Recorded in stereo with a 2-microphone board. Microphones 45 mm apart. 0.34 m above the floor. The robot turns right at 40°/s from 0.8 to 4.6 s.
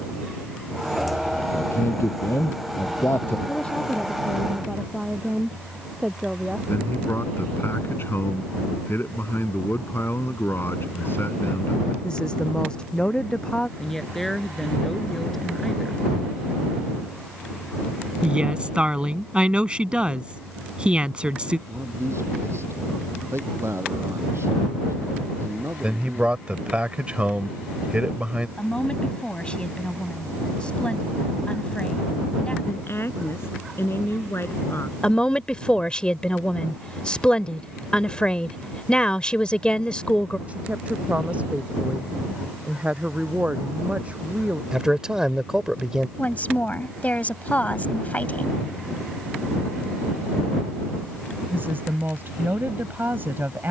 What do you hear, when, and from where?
1.5 s a man speaking: 55° left; by 3.4 s 130° left
3.5 s a woman speaking: 145° left; by 6.6 s 170° right
6.7 s a man speaking: 60° left (ahead or behind)
12.0 s a woman speaking: 20° left (ahead or behind)
13.8 s a woman speaking: 5° left (ahead or behind)
18.2 s a woman speaking: 25° right (ahead or behind)
21.7 s a man speaking: 75° right (ahead or behind)
25.8 s a man speaking: 25° right (ahead or behind)
28.6 s a woman speaking: 25° left (ahead or behind)
32.6 s a woman speaking: 60° left (ahead or behind)
35.0 s a woman speaking: 25° left (ahead or behind)
40.5 s a woman speaking: 30° right (ahead or behind)
44.7 s a man speaking: 15° right (ahead or behind)
46.2 s a woman speaking: 35° left (ahead or behind)
51.5 s a woman speaking: 50° right (ahead or behind)